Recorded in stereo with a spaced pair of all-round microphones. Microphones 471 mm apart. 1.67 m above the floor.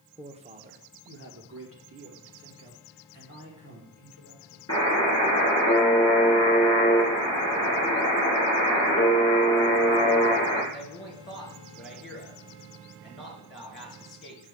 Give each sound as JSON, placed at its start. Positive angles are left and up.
{"t": 0.2, "sound": "a man speaking", "side_deg": -5, "distance_m": 0.7}
{"t": 4.7, "sound": "a buzzer", "side_deg": 25, "distance_m": 2.0}
{"t": 10.7, "sound": "a man speaking", "side_deg": 25, "distance_m": 2.5}